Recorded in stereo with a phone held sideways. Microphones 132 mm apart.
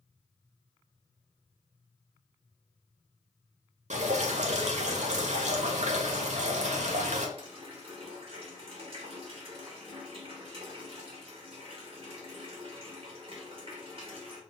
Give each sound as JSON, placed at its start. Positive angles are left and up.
{"t": 3.9, "sound": "dripping", "side_deg": -65, "distance_m": 0.6}
{"t": 7.4, "sound": "a running tap", "side_deg": -45, "distance_m": 1.1}